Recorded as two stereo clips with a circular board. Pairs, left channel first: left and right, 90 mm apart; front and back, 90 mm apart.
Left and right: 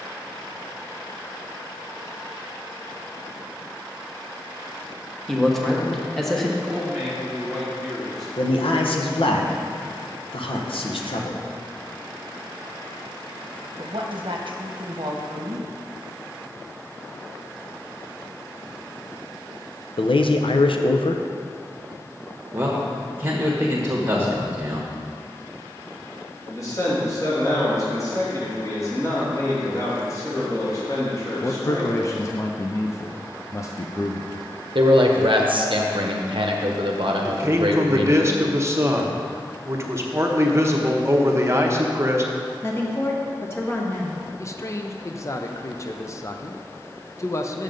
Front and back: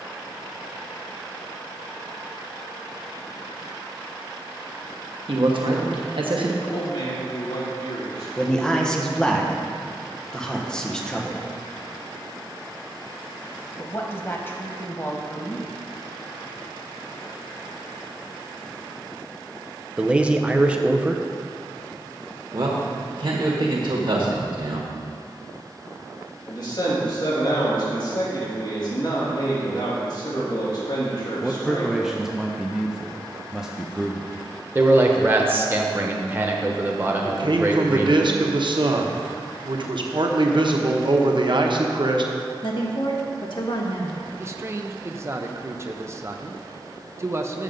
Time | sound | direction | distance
5.3 | a man speaking | 175° left | 1.2 m
6.6 | a man speaking | 5° left | 1.6 m
8.4 | a man speaking | 80° left | 1.0 m
13.8 | a woman speaking | 60° right | 0.9 m
20.0 | a man speaking | 105° left | 0.6 m
22.5 | a man speaking | 145° right | 1.1 m
26.5 | a man speaking | 35° left | 2.5 m
31.4 | a man speaking | 100° left | 0.6 m
34.8 | a man speaking | 115° right | 0.8 m
37.2 | a man speaking | 150° right | 0.9 m
42.6 | a woman speaking | 25° left | 1.4 m
44.4 | a man speaking | 130° left | 0.6 m